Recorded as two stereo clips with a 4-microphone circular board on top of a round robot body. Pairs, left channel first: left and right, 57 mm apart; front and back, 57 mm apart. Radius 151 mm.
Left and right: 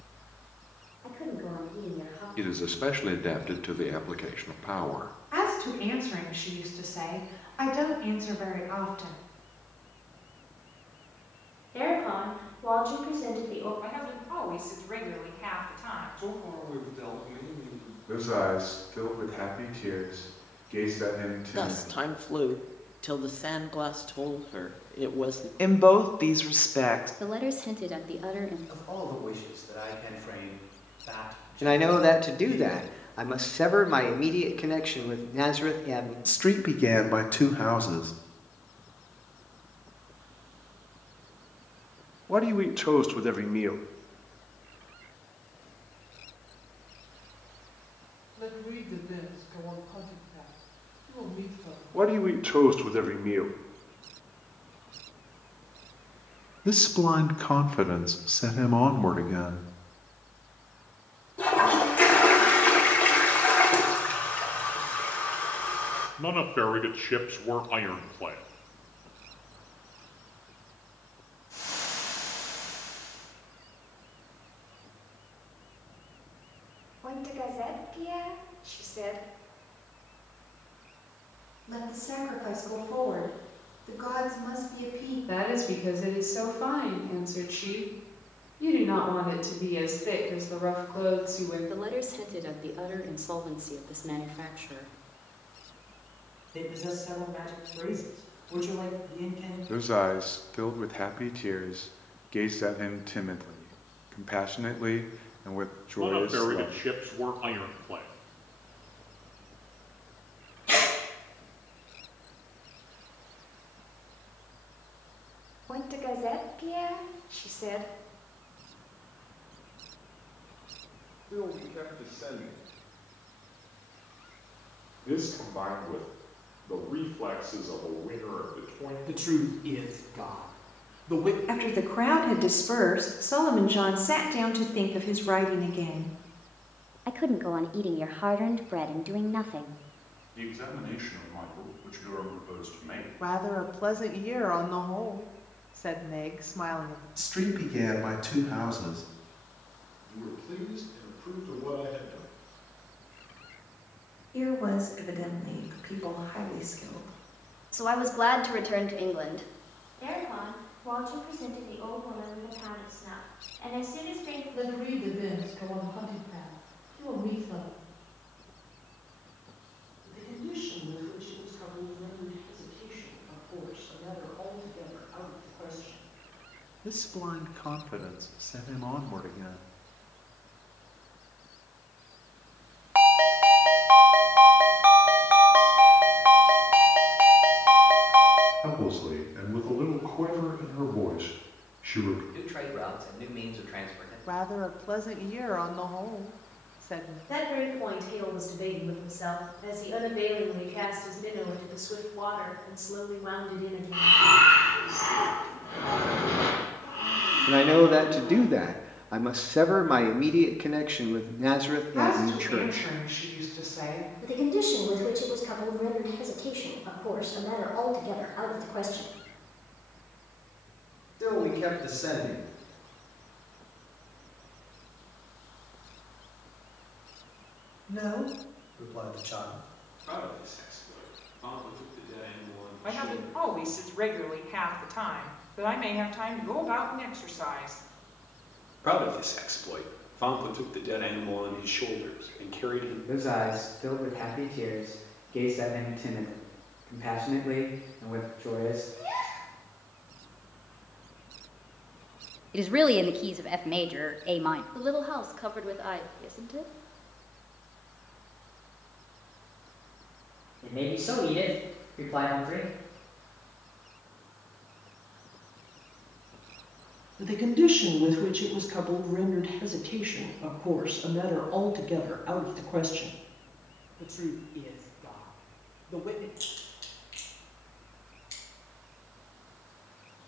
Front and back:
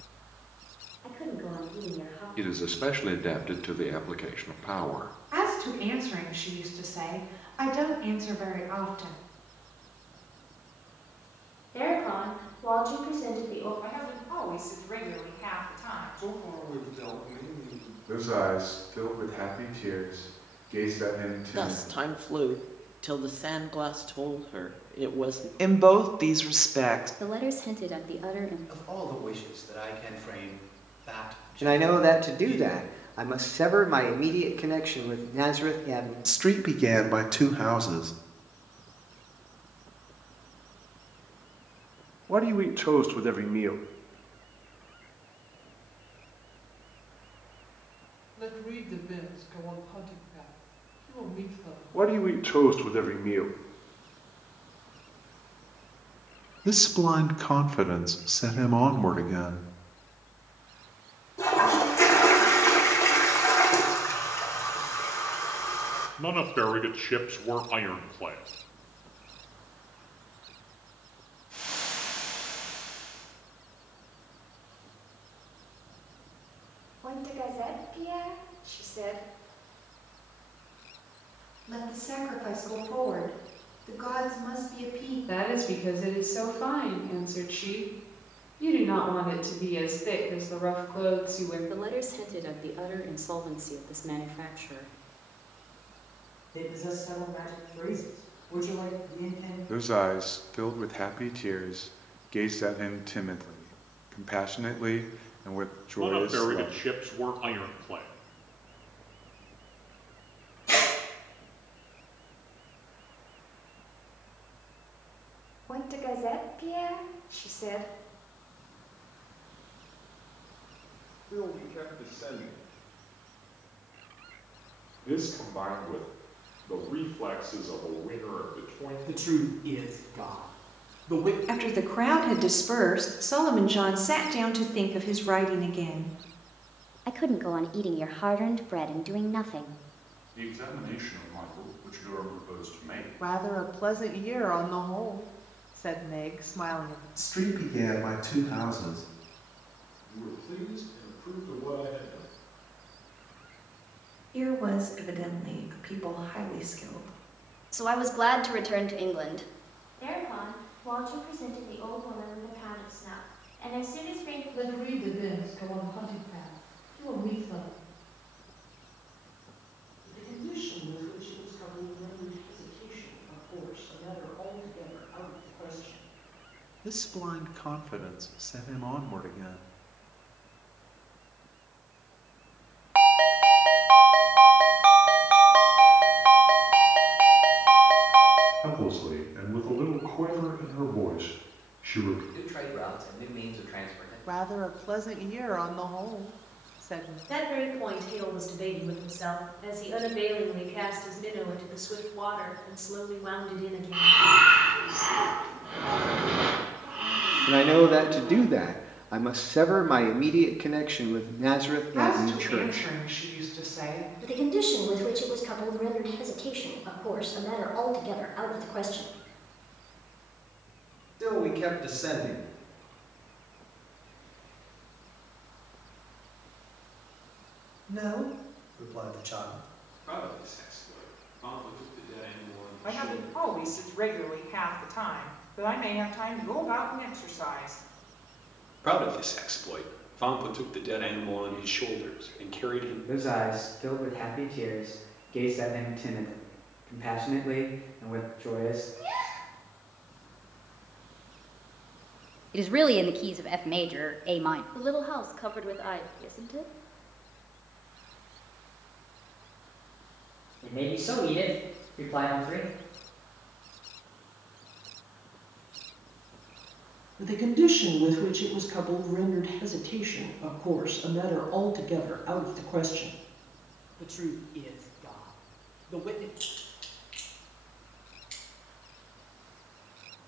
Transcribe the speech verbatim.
It is especially adapted to the application of power. As to answering, she used to say, I don't answer very often. Thereupon, Walter presented the order. My husband always sits regularly half the time. So far we've dealt mainly with... Those eyes, filled with happy tears, gazed at him timidly. Thus time flew, till the sand-glass told her it was... In both these respects, the letters hinted at the utter... Of all the wishes that I can frame, that... And I know that to do that, I must sever my immediate connection with Nazareth Avenue. The street began by two houses. Why do you eat toast with every meal? Let Reed the Vince go on hunting path. You will meet them. Why do you eat toast with every meal? This blind confidence set him onward again. None of Farragut's ships were ironclad. Want the Gazette, Pierre? She said. Let the sacrifice go forward. The gods must be appeased. That is because it is so fine, answered she. You do not want it to be as thick as the rough clothes you wear. The letters hinted at the utter insolvency of this manufacturer. They possess several magic phrases. Would you like the incant? Those eyes, filled with happy tears, gazed at him timidly, compassionately, and with joyous love. None of Farragut's ships were ironclad. Want the Gazette, Pierre? She said. Still, we kept descending. This combined with the reflexes of a winner of the twenty. The truth is God. The wit. After the crowd had dispersed, Solomon John sat down to think of his writing again. I couldn't go on eating your hard-earned bread and doing nothing. The examination of my book, which you are proposed to make. Rather a pleasant year on the whole, said Meg, smiling at him. The street began by two houses. You were pleased and approved of what I had done. Here was evidently a people highly skilled. So I was glad to return to England. Thereupon, Walter presented the old woman with a pound of snuff, and as soon as Frank... Let Reed the Vince go on the hunting path. He will meet them. The condition with which it was covered rendered hesitation, of course, a matter altogether out of the question. This blind confidence set him onward again. Helplessly, and with a little quiver in her voice, she repeated. New trade routes and new means of transportation. Rather a pleasant year on the whole, said Mister That very point Hale was debating with himself as he unavailingly cast his minnow into the swift water and slowly wound it in again. And I know that to do that, I must sever my immediate connection with Nazareth Avenue Church. Answering, she used to say. But the condition with which it was coupled rendered hesitation, of course, a matter altogether out of the question. Still, we kept descending. No, replied the child. Proud of this exploit. Father took the dead animal and my husband always sits regularly half the time, that I may have time to go about and exercise. Proud of this exploit, Fauntleroy took the dead animal on his shoulders and carried him. His eyes, filled with happy tears, gazed at him timidly, compassionately, and with joyous. It is really in the keys of F major, A minor. The little house covered with ivy, isn't it? It may be so, Edith, replied Humphrey. The condition with which it was coupled rendered hesitation, of course, a matter altogether out of the question. The truth is God. The witness...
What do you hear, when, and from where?
1.0 s a woman speaking: 65° left, 2.5 m
2.4 s a man speaking: 50° left, 1.1 m
5.3 s a woman speaking: 145° left, 3.5 m
11.7 s a woman speaking: 40° left, 6 m
13.8 s a woman speaking: 30° left, 4 m
16.2 s a man speaking: 30° left, 3.5 m
18.1 s a man speaking: 160° left, 4 m
21.6 s a woman speaking: 135° left, 1.0 m
25.6 s a woman speaking: 115° left, 1.0 m
27.2 s a woman speaking: 150° right, 1.1 m
28.7 s a man speaking: 85° left, 2.5 m
31.6 s a man speaking: 160° left, 1.1 m
36.2 s a man speaking: 115° left, 1.0 m
42.3 s a man speaking: 165° right, 0.9 m
48.4 s a woman speaking: 80° left, 3.5 m
51.9 s a man speaking: 35° right, 1.1 m
56.6 s a man speaking: 75° left, 0.9 m
61.4 s a toilet flushing: 30° left, 1.0 m
66.2 s a man speaking: 55° left, 0.9 m
71.5 s frying: 70° left, 1.9 m
77.0 s a woman speaking: 175° right, 4.5 m
81.7 s a woman speaking: 75° left, 4.5 m
85.3 s a woman speaking: 55° left, 3 m
91.7 s a woman speaking: 145° right, 1.6 m
96.5 s a man speaking: straight ahead, 4.5 m
99.7 s a man speaking: 65° left, 0.8 m
106.0 s a man speaking: 120° right, 1.0 m
110.7 s tearing paper: 30° left, 4.5 m
115.7 s a woman speaking: 30° left, 1.4 m
121.3 s a man speaking: 30° left, 1.8 m
125.0 s a man speaking: 50° left, 2.0 m
129.1 s a man speaking: 160° right, 3.5 m
131.5 s a woman speaking: 85° left, 1.5 m
137.1 s a woman speaking: 70° right, 0.8 m
140.3 s a man speaking: 155° left, 3.5 m
143.2 s a woman speaking: 45° left, 1.2 m
147.2 s a man speaking: 5° left, 3.5 m
150.1 s a man speaking: 15° left, 5 m
154.3 s a woman speaking: 115° left, 3 m
157.7 s a woman speaking: 85° left, 1.4 m
160.0 s a woman speaking: 50° left, 4 m
164.5 s a woman speaking: 25° left, 4.5 m
170.1 s a woman speaking: 20° left, 3.5 m
176.8 s a man speaking: 70° left, 1.1 m
182.9 s a ringtone: 125° right, 0.8 m
188.6 s a man speaking: 155° right, 2.5 m
192.3 s a man speaking: 25° left, 3 m
194.3 s a woman speaking: 110° left, 1.1 m
197.3 s a woman speaking: 80° left, 2 m
203.9 s breathing: 115° left, 3 m
207.5 s a man speaking: 140° right, 0.9 m
211.9 s a woman speaking: 125° left, 5 m
214.2 s a woman speaking: 85° left, 4.5 m
221.2 s a man speaking: 105° left, 4.5 m
227.9 s a man speaking: 145° left, 3 m
230.1 s a man speaking: 40° left, 4 m
232.8 s a woman speaking: 15° left, 2 m
238.8 s a man speaking: 75° left, 2.0 m
243.1 s a man speaking: 55° left, 1.9 m
248.9 s a gasp: 135° left, 5 m
252.5 s a woman speaking: 135° right, 0.8 m
254.8 s a woman speaking: 40° right, 1.0 m
260.6 s a man speaking: 30° left, 2.5 m
267.2 s a woman speaking: 155° right, 3.5 m
274.0 s a man speaking: 95° left, 1.6 m
276.4 s a crack: 70° left, 2.5 m